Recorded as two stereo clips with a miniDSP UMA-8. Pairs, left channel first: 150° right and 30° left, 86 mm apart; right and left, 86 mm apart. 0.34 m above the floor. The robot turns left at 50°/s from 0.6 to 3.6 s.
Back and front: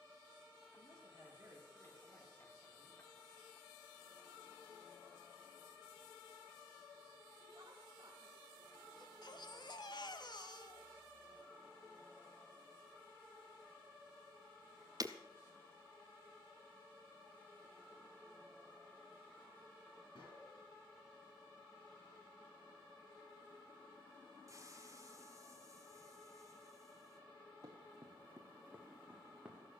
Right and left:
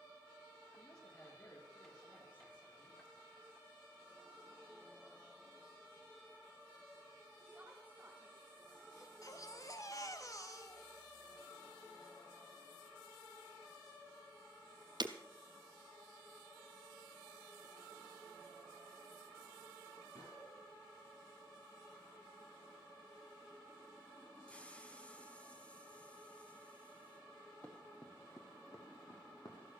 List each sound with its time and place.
0.8 s a man speaking: 5° left, 7.5 m; by 3.0 s 110° right, 7.5 m
7.4 s a woman speaking: 25° left, 1.8 m
9.0 s a baby crying: 130° right, 0.9 m
15.0 s breaking glass: 70° left, 0.6 m
20.1 s a gunshot: 145° right, 8.5 m
24.5 s a hiss: 15° right, 1.3 m
27.6 s running footsteps: 15° right, 2 m; by 29.8 s 55° right, 2.5 m